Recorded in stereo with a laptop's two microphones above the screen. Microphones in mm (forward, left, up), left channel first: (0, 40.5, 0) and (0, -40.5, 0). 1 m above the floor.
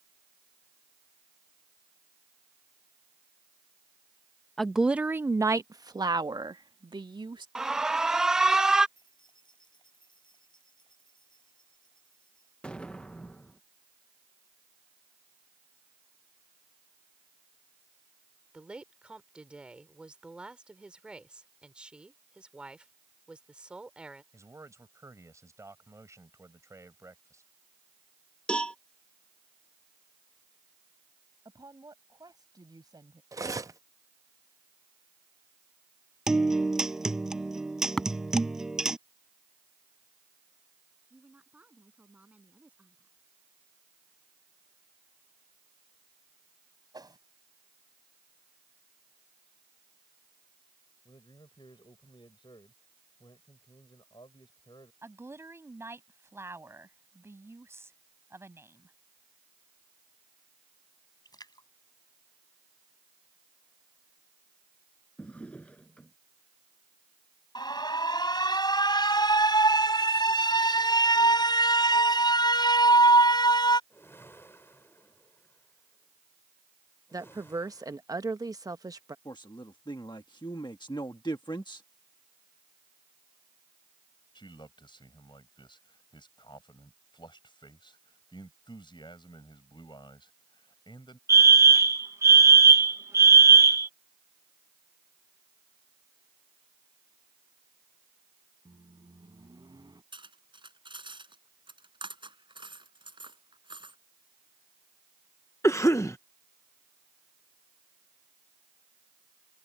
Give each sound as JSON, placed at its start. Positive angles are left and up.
{"t": 4.6, "sound": "a woman speaking", "side_deg": 5}
{"t": 7.5, "sound": "an alarm", "side_deg": -5}
{"t": 9.0, "sound": "keys jangling", "side_deg": 70}
{"t": 12.6, "sound": "an explosion", "side_deg": 10}
{"t": 18.5, "sound": "a woman speaking", "side_deg": -10}
{"t": 24.3, "sound": "a man speaking", "side_deg": -40}
{"t": 28.5, "sound": "a cowbell", "side_deg": 15}
{"t": 31.4, "sound": "a woman speaking", "side_deg": -55}
{"t": 33.3, "sound": "cutlery clinking", "side_deg": -45}
{"t": 36.3, "sound": "a guitar", "side_deg": -5}
{"t": 38.0, "sound": "tapping", "side_deg": 5}
{"t": 41.1, "sound": "a woman speaking", "side_deg": -20}
{"t": 46.9, "sound": "a whoosh", "side_deg": -55}
{"t": 51.0, "sound": "a man speaking", "side_deg": 85}
{"t": 55.0, "sound": "a woman speaking", "side_deg": -30}
{"t": 61.2, "sound": "a splash", "side_deg": 55}
{"t": 65.2, "sound": "a drawer", "side_deg": 15}
{"t": 67.5, "sound": "an alarm", "side_deg": 60}
{"t": 73.9, "sound": "a whoosh", "side_deg": 30}
{"t": 77.1, "sound": "a woman speaking", "side_deg": -50}
{"t": 79.2, "sound": "a man speaking", "side_deg": 65}
{"t": 84.3, "sound": "a man speaking", "side_deg": 75}
{"t": 91.3, "sound": "a fire alarm", "side_deg": -40}
{"t": 98.7, "sound": "a microwave", "side_deg": -60}
{"t": 100.1, "sound": "cutlery clinking", "side_deg": -85}
{"t": 105.6, "sound": "a cough", "side_deg": 35}